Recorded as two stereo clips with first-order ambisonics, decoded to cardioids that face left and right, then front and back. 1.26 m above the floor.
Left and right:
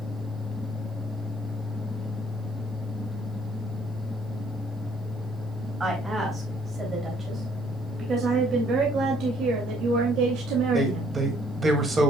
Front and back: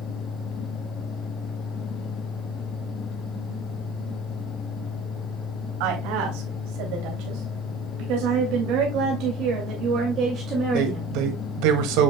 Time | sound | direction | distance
5.8 | a woman speaking | 170° right | 3.5 m
10.7 | a man speaking | 165° right | 2 m